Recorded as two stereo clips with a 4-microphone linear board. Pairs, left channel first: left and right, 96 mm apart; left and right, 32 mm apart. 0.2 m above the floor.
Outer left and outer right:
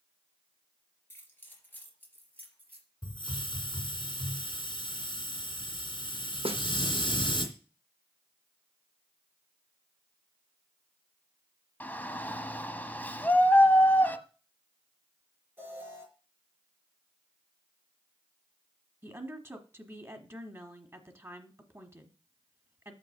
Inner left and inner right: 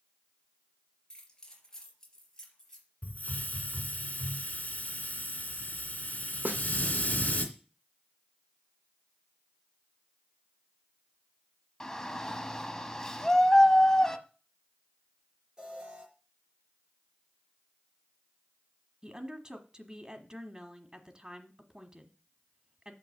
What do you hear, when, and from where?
1.1 s keys jangling: 25° left (ahead or behind), 2.5 m; by 2.8 s 15° left (ahead or behind), 3.5 m
3.0 s a hiss: 55° left (ahead or behind), 2.5 m
6.5 s a snare drum: 75° right (ahead or behind), 1.6 m
11.8 s a shout: 20° left (ahead or behind), 1.1 m
15.6 s an alarm: 25° right (ahead or behind), 4.5 m
19.0 s a woman speaking: 25° right (ahead or behind), 1.2 m